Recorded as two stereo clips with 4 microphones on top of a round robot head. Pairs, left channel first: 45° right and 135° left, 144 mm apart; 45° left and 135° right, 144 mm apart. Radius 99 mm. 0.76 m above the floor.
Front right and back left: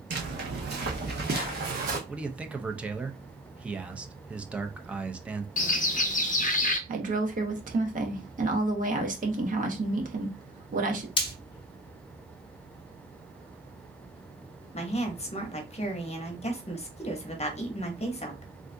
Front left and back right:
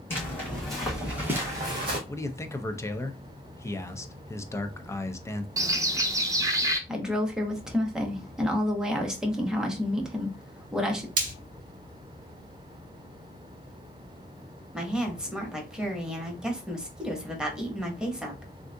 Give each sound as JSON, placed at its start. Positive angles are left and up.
{"t": 0.1, "sound": "footsteps", "azimuth_deg": 120, "distance_m": 2.0}
{"t": 2.1, "sound": "a man speaking", "azimuth_deg": 70, "distance_m": 0.5}
{"t": 5.6, "sound": "a bird", "azimuth_deg": -70, "distance_m": 0.6}
{"t": 6.9, "sound": "a woman speaking", "azimuth_deg": 140, "distance_m": 1.0}
{"t": 11.2, "sound": "frying", "azimuth_deg": -100, "distance_m": 0.8}
{"t": 14.7, "sound": "a woman speaking", "azimuth_deg": -55, "distance_m": 0.9}